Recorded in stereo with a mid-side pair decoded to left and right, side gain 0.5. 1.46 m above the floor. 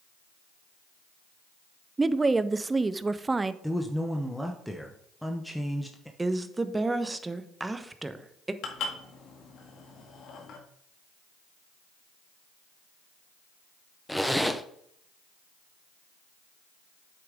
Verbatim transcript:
Midway of the sleeves were fine. There was no one left there, unchanged. Is the barrister after it?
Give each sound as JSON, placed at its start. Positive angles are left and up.
{"t": 2.0, "sound": "a woman speaking", "azimuth_deg": -20, "distance_m": 0.6}
{"t": 3.6, "sound": "a man speaking", "azimuth_deg": 0, "distance_m": 1.0}
{"t": 6.2, "sound": "a woman speaking", "azimuth_deg": -20, "distance_m": 1.0}
{"t": 8.6, "sound": "dishes clattering", "azimuth_deg": 60, "distance_m": 1.8}
{"t": 14.1, "sound": "a zipper", "azimuth_deg": 0, "distance_m": 0.8}